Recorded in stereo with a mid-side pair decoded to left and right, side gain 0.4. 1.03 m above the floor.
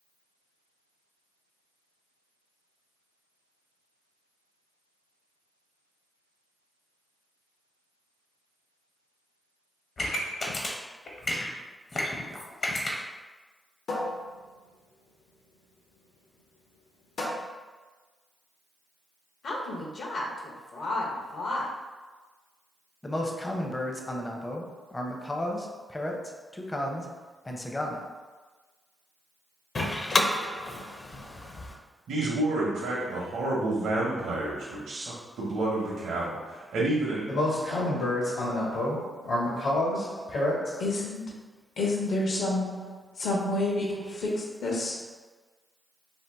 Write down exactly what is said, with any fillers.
Jive to a frog and a fly. The most common birds on the Napo are macaws, parrots, toucans, and sagana. These were in fact the horrible vampires which sucked the blood of the cattle, and even the most common birds on the Napo are macaws, parrots. Isn't isn't there some some way we can fix this?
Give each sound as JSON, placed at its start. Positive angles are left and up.
{"t": 10.0, "sound": "a pop", "azimuth_deg": 45, "distance_m": 0.8}
{"t": 13.9, "sound": "a cupboard door", "azimuth_deg": 60, "distance_m": 0.6}
{"t": 19.4, "sound": "a woman speaking", "azimuth_deg": 60, "distance_m": 0.8}
{"t": 23.0, "sound": "a man speaking", "azimuth_deg": 25, "distance_m": 0.6}
{"t": 29.8, "sound": "a door slam", "azimuth_deg": 45, "distance_m": 0.7}
{"t": 32.1, "sound": "a man speaking", "azimuth_deg": -70, "distance_m": 0.7}
{"t": 37.3, "sound": "a man speaking", "azimuth_deg": 70, "distance_m": 1.2}
{"t": 40.8, "sound": "a woman speaking", "azimuth_deg": 70, "distance_m": 0.9}